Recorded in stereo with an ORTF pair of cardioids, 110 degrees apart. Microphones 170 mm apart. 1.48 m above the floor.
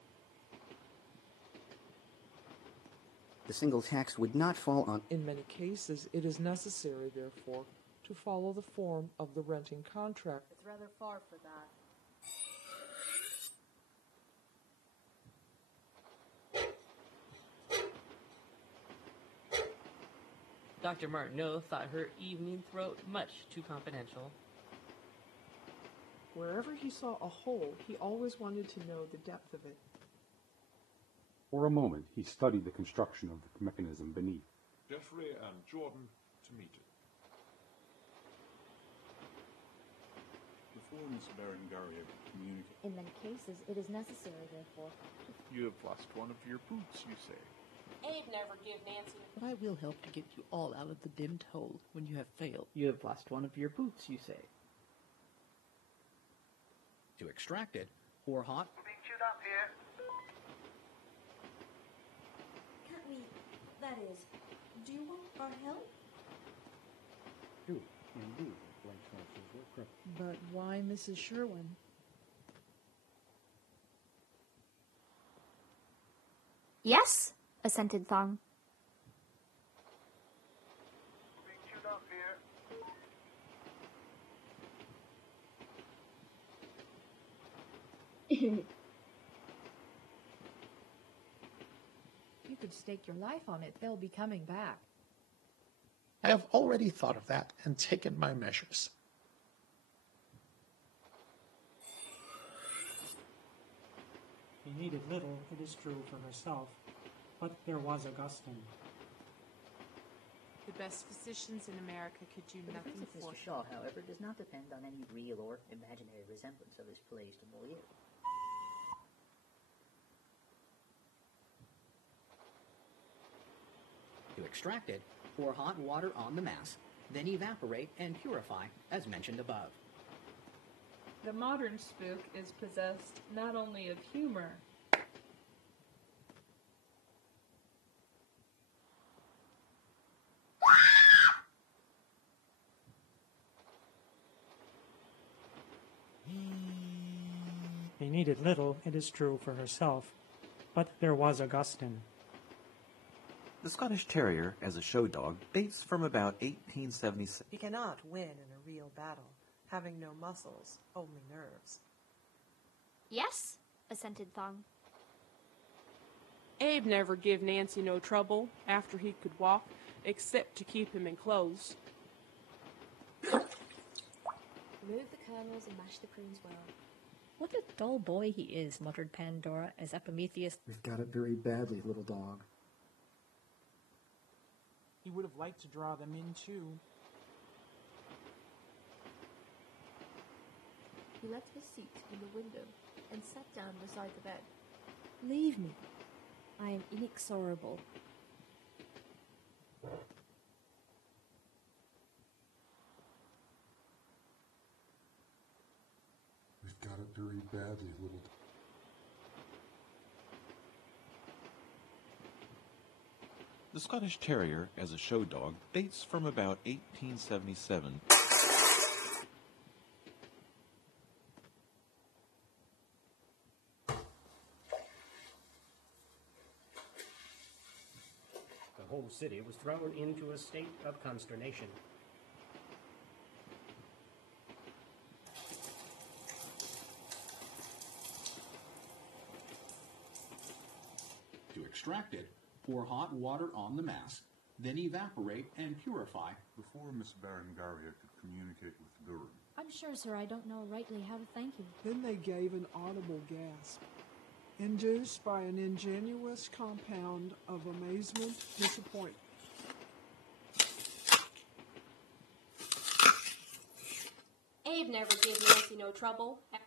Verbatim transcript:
The single tax would not fall on... In many cases, it is necessary, therefore, to follow the form of the renting contract. It's rather far for that. Doctor Martineau thought her evening throat much too confidential. Wherever he saw a hole, he always wanted to know the depth of it. For a moment, he studied the construction of the mechanism beneath. Jeffrey and Jordan to meet it. The forms Berengaria communicate. In many cases, it is necessary, therefore. You have lost one of your boots, you say. I'd never give Nancy. But I will help to get you all out of the dimmed hole when you have failed. You have lost one of your boots, you say. To extract it, Horhot. We're being chewed up here. Can't we? That is, do you want our help? Do, indeed. But why Missus Sherwin? Yes, assented Thong. Being chewed up here. You could stake your life on it. They'll be coming back. I have already thought of that and taken my measures. He needed little, it is true, for herself, but there was Augustine. The best physicians in America could do but nothing for Mister Shaw, however, does not depend on any real or imaginary resemblance of his plays to Molière. To extract it, pour hot water on the mass, then evaporate and purify, as mentioned above. The modern spook is possessed not only of humor, He needed little, it is true, for herself, but there was Augustine. The Scottish Terrier, as a show dog, dates from about eighteen seventy-six. He cannot win in a real battle, having no muscles, only nerves. Yes, assented Thong. Abe never give Nancy no trouble after he could walk, except to keep him in clothes. Remove the kernels and mash the prunes well. What a dull boy he is, muttered Pandora as Epimetheus. We've got it very badly, little dog. He would have liked to draw them in, too. He left his seat in the window and sat down beside the bed. Leave me. I am inexorable. We've got it very badly, little dog. The Scottish Terrier, as a show dog, dates from about eighteen seventy-seven. The whole city was thrown into a state of consternation. To extract it, pour hot water on the mask, then evaporate and purify. Before Miss Berengaria could communicate with Durham. I'm sure, sir, I don't know rightly how to thank you. Then they gave an audible gasp, induced by an ingenuous compound of amazement, disappointment. Abe never gave Nancy no trouble.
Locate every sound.
3.5 s a man speaking: 25° left, 0.6 m
5.1 s a woman speaking: 40° right, 1.1 m
10.5 s a woman speaking: 20° right, 2.5 m
12.2 s cutlery clinking: 65° left, 1.9 m
16.5 s a dog barking: 25° right, 3.5 m
20.8 s a man speaking: 5° right, 1.5 m
26.4 s a woman speaking: 30° left, 1.6 m
31.5 s a man speaking: 25° right, 0.9 m
34.9 s a man speaking: 65° left, 2.5 m
40.7 s a man speaking: 45° left, 1.7 m
42.8 s a woman speaking: 5° left, 1.4 m
45.5 s a man speaking: 70° right, 0.7 m
48.0 s a woman speaking: 30° right, 3.5 m
49.4 s a woman speaking: 45° left, 0.8 m
52.8 s a man speaking: 50° right, 0.9 m
57.2 s a man speaking: 55° left, 0.6 m
58.8 s a man speaking: 70° left, 1.8 m
62.9 s a woman speaking: 70° left, 3 m
67.7 s a man speaking: 60° left, 1.1 m
70.0 s a woman speaking: 60° right, 1.0 m
76.8 s a woman speaking: 15° right, 0.6 m
81.4 s a man speaking: 45° left, 1.1 m
88.3 s laughter: straight ahead, 0.6 m
92.5 s a woman speaking: 60° right, 1.2 m
96.2 s a man speaking: 60° right, 0.9 m
101.8 s cutlery clinking: 10° right, 2 m
104.7 s a man speaking: 40° right, 3 m
110.7 s a woman speaking: straight ahead, 1.5 m
112.7 s a man speaking: 15° left, 2.0 m
118.2 s a flute: 15° right, 2.0 m
124.4 s a man speaking: 50° right, 1.2 m
131.2 s a woman speaking: 65° right, 2.5 m
134.9 s a clap: 40° right, 0.9 m
140.6 s a scream: 40° left, 1.7 m
146.2 s a phone buzzing: 50° left, 1.3 m
148.0 s a man speaking: 45° left, 0.7 m
153.6 s a man speaking: 15° left, 0.9 m
157.5 s a woman speaking: 15° right, 1.5 m
163.1 s a woman speaking: straight ahead, 0.7 m
166.6 s a woman speaking: 65° right, 0.6 m
173.2 s a splash: 15° right, 1.8 m
174.8 s a woman speaking: 70° right, 2.0 m
177.4 s a woman speaking: 55° right, 0.7 m
180.7 s a man speaking: 15° left, 1.5 m
185.1 s a woman speaking: 30° right, 1.0 m
191.2 s a woman speaking: 15° right, 2 m
195.2 s a woman speaking: 50° right, 1.1 m
199.8 s a thud: 45° right, 3 m
206.6 s a man speaking: 25° right, 3.5 m
213.7 s a man speaking: 40° left, 0.6 m
218.1 s crushing: 15° left, 0.7 m
223.9 s dishes clattering: 70° left, 3 m
228.8 s a man speaking: 55° right, 1.9 m
235.3 s dripping: 30° right, 3.5 m
241.5 s a man speaking: 40° right, 3 m
246.6 s a man speaking: 25° right, 1.8 m
249.6 s a woman speaking: 35° right, 1.6 m
251.8 s a woman speaking: 45° right, 0.8 m
258.1 s chewing: 45° left, 1.8 m
264.6 s a woman speaking: 30° right, 3.5 m